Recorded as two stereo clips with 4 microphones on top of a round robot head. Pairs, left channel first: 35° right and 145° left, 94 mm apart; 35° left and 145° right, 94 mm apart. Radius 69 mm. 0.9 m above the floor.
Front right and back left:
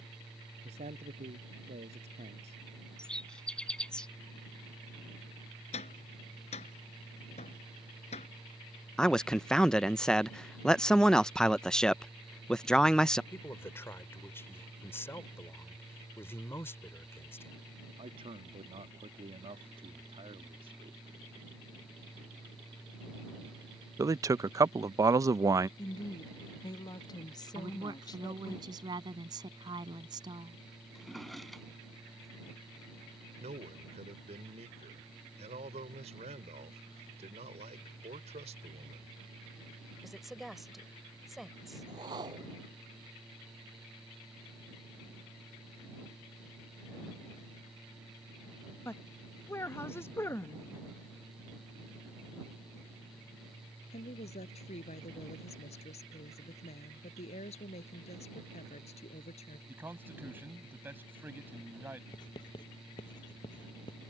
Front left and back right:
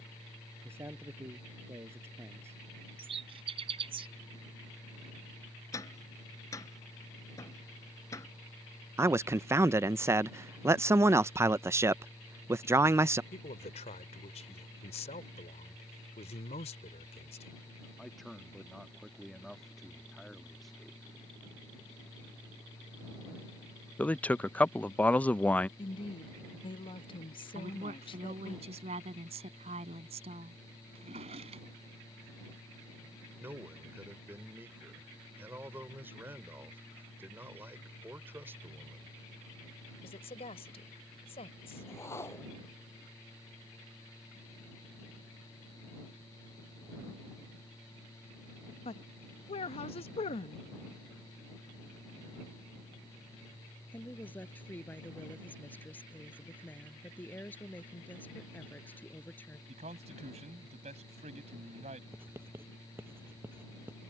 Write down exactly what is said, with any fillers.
Misanthropy wears its pants. I was confounded and said, "Let someone else pilot the ship," withdrawing myself. The people of the tribe to which he himself belonged were the most bitter against him. I turned, but not quickly enough to entirely escape. Billy took a couple of bottles of wine. Indeed, they loved him so much. I would work for low wages rather than sit idle and starve. No one could have been meeker, and although Miss Randolph did not like or trust the woman. Is it sagacity? Sense? But warehouses burn. Henry was left free by the will of his mistress, Elizabeth Mann, but the heirs were making desperate efforts to overturn the Constitution, the best frigate in the United States.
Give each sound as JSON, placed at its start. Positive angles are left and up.
{"t": 0.6, "sound": "a man speaking", "azimuth_deg": 145}
{"t": 3.0, "sound": "a bird", "azimuth_deg": -115}
{"t": 5.7, "sound": "tapping", "azimuth_deg": -25}
{"t": 9.0, "sound": "a man speaking", "azimuth_deg": -110}
{"t": 13.3, "sound": "a man speaking", "azimuth_deg": 35}
{"t": 18.0, "sound": "a man speaking", "azimuth_deg": 120}
{"t": 24.0, "sound": "a man speaking", "azimuth_deg": 105}
{"t": 25.8, "sound": "a woman speaking", "azimuth_deg": 10}
{"t": 27.6, "sound": "a woman speaking", "azimuth_deg": -165}
{"t": 30.9, "sound": "a drawer", "azimuth_deg": -120}
{"t": 33.4, "sound": "a man speaking", "azimuth_deg": 145}
{"t": 40.0, "sound": "a woman speaking", "azimuth_deg": 60}
{"t": 41.9, "sound": "a whoosh", "azimuth_deg": 100}
{"t": 48.9, "sound": "a woman speaking", "azimuth_deg": 30}
{"t": 53.9, "sound": "a woman speaking", "azimuth_deg": -40}
{"t": 59.7, "sound": "a man speaking", "azimuth_deg": -140}
{"t": 62.1, "sound": "writing", "azimuth_deg": -80}